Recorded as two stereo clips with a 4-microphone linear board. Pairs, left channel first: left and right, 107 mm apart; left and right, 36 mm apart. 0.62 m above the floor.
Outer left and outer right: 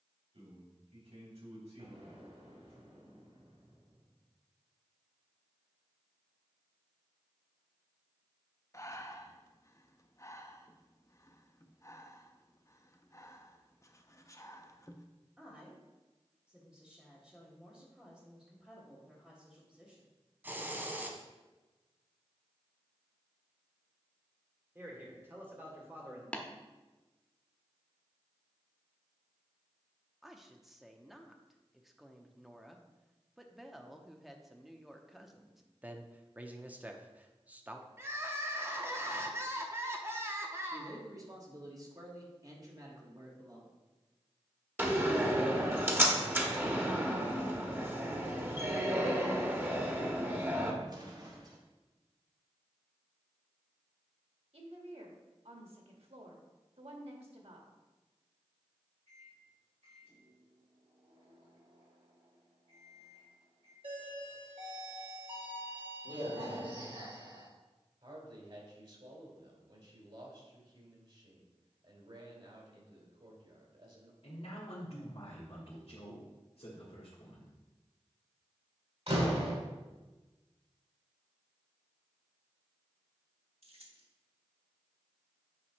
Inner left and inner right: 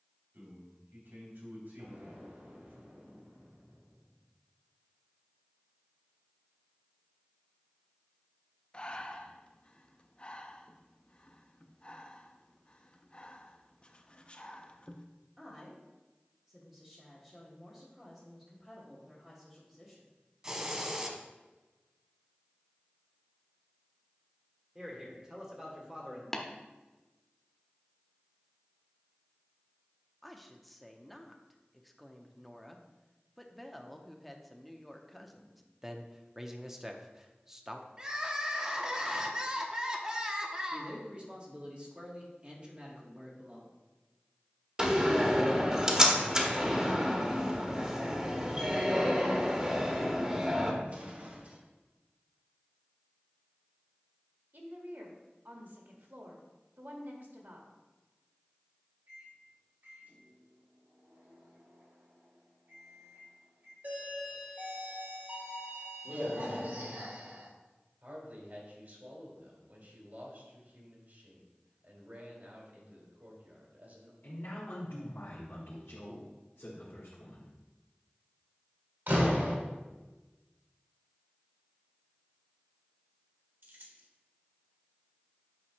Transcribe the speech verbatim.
So he came to a T. "I?" said Missus Shadd, showing more surprise than was compatible with her high social position. Here, here, tell us about your father and "I should say not!" exclaimed Nora, but Belle, who had some New York cousins, Then, raising a stick, stop. He laid the responsibility squarely and dramatically where it belonged. In the rear, on the second floor, the one next to Val. Hardly had she swallowed them when she lost her human shape and ran out into the courtyard as an And now undo my bundle, Joe, said the first woman.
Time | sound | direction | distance
0.3 | a man speaking | 75° right (ahead or behind) | 3 m
1.8 | an explosion | 70° right (ahead or behind) | 3.5 m
8.7 | breathing | 30° left (ahead or behind) | 0.5 m
15.4 | a woman speaking | 5° right (ahead or behind) | 1.5 m
20.4 | a hiss | 20° right (ahead or behind) | 1.0 m
24.8 | a man speaking | 20° right (ahead or behind) | 1.9 m
26.3 | tapping | 15° left (ahead or behind) | 0.8 m
30.2 | a woman speaking | centre (ahead or behind) | 0.7 m
35.8 | a man speaking | 15° right (ahead or behind) | 0.7 m
38.0 | crying | 25° right (ahead or behind) | 0.8 m
40.7 | a man speaking | 35° right (ahead or behind) | 1.4 m
44.8 | a door slam | 20° right (ahead or behind) | 1.0 m
50.8 | an explosion | 45° right (ahead or behind) | 1.5 m
54.5 | a woman speaking | 70° right (ahead or behind) | 1.7 m
59.1 | a microwave | 70° right (ahead or behind) | 2.5 m
63.8 | a doorbell | 60° right (ahead or behind) | 2.5 m
68.0 | a man speaking | 55° right (ahead or behind) | 2 m
74.2 | a man speaking | 65° left (ahead or behind) | 1.8 m
79.1 | a door slam | 70° right (ahead or behind) | 2.5 m
83.6 | keys jangling | 65° right (ahead or behind) | 1.1 m